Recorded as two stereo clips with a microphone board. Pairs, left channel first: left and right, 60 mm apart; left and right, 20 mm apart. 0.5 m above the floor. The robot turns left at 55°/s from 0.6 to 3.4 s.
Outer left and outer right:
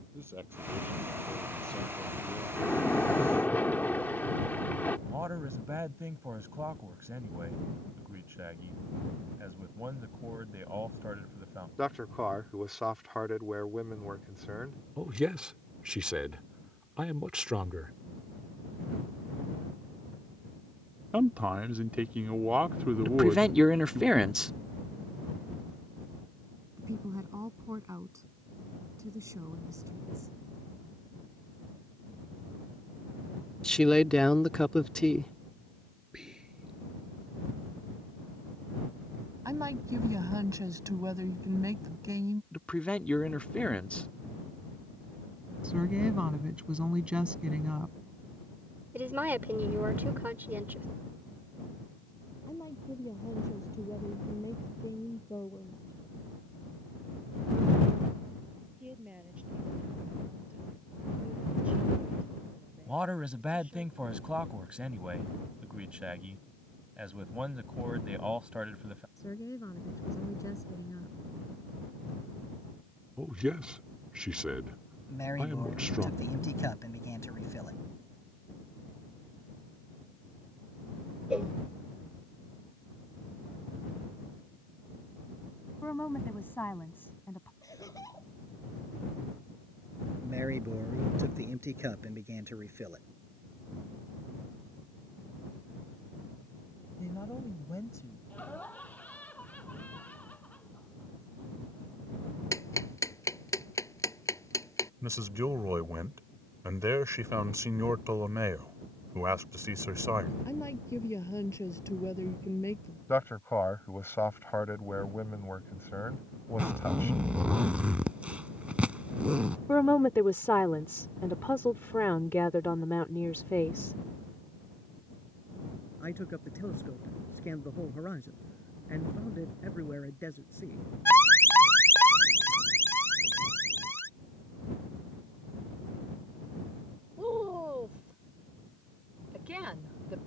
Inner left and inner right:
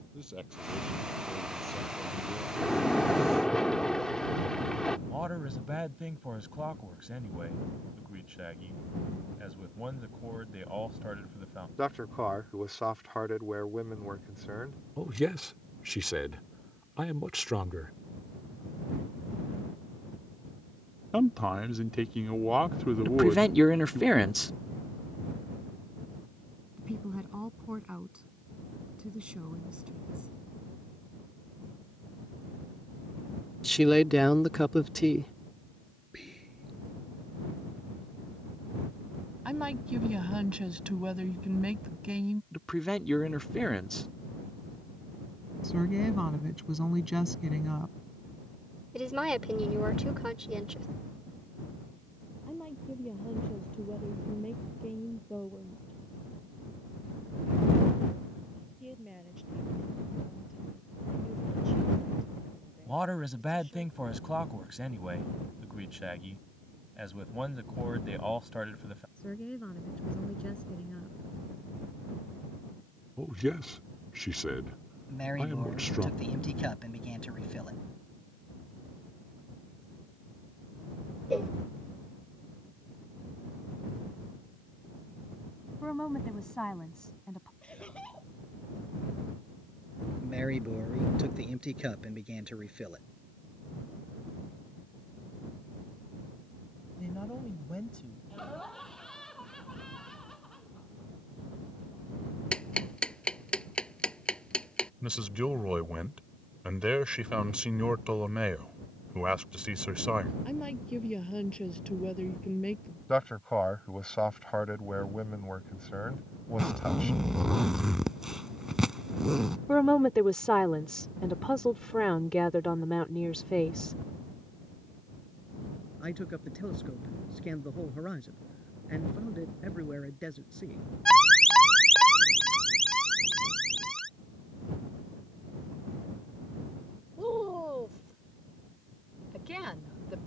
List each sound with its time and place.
0.1 s a man speaking: 140° right; by 2.5 s 120° left
2.6 s a splash: 130° left; by 5.0 s 85° left
5.1 s a man speaking: 50° right (ahead or behind)
11.8 s a man speaking: 5° right (ahead or behind)
15.0 s a man speaking: 15° right (ahead or behind)
21.1 s a man speaking: 25° right (ahead or behind)
23.0 s a man speaking: 10° right (ahead or behind)
26.8 s a woman speaking: 65° right (ahead or behind)
33.6 s a woman speaking: 10° left (ahead or behind)
36.1 s whispering: 10° right (ahead or behind)
39.5 s a woman speaking: 75° right (ahead or behind)
42.5 s a man speaking: 20° left (ahead or behind)
45.6 s a woman speaking: 20° right (ahead or behind)
48.9 s a woman speaking: 35° right (ahead or behind)
52.5 s a woman speaking: 75° left (ahead or behind)
58.8 s a woman speaking: 20° right (ahead or behind)
62.9 s a man speaking: 20° right (ahead or behind)
69.2 s a woman speaking: 75° left (ahead or behind)
73.2 s a man speaking: 15° right (ahead or behind)
75.1 s a man speaking: 60° left (ahead or behind)
81.3 s a cowbell: 15° right (ahead or behind)
85.8 s a woman speaking: 35° left (ahead or behind)
87.6 s laughter: 85° left
90.2 s a man speaking: 50° right (ahead or behind)
97.0 s a woman speaking: 60° left (ahead or behind)
98.3 s laughter: 30° left (ahead or behind)
102.5 s ticking: 65° left (ahead or behind)
105.0 s a man speaking: 60° right (ahead or behind)
110.5 s a woman speaking: 55° left (ahead or behind)
113.1 s a man speaking: 45° left (ahead or behind)
116.6 s a zipper: 25° right (ahead or behind)
119.7 s a woman speaking: 45° left (ahead or behind)
126.0 s a man speaking: 45° left (ahead or behind)
131.1 s an alarm: 45° left (ahead or behind)
137.2 s a woman speaking: 25° right (ahead or behind)